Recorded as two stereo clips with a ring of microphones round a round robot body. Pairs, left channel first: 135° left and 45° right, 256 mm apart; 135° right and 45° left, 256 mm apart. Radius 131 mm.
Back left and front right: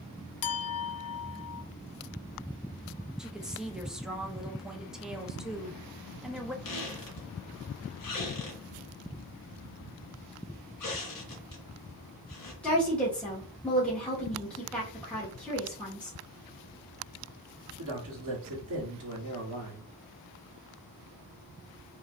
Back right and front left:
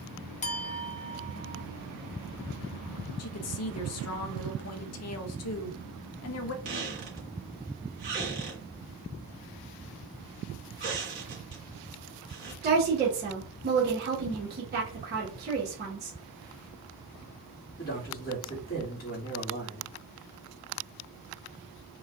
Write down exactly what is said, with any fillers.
You can see their strong little pointed tails too, and they're whip. Darcy did so, Mulligan helping him keep back the crowd of curious ones. The doctor's lips had thinned to a narrow line.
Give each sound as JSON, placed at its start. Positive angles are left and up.
{"t": 0.4, "sound": "a clink", "azimuth_deg": 165, "distance_m": 0.6}
{"t": 3.2, "sound": "a woman speaking", "azimuth_deg": -130, "distance_m": 0.7}
{"t": 6.7, "sound": "a squeak", "azimuth_deg": 105, "distance_m": 2.5}
{"t": 12.6, "sound": "a woman speaking", "azimuth_deg": 50, "distance_m": 1.2}
{"t": 17.8, "sound": "a man speaking", "azimuth_deg": -80, "distance_m": 2.0}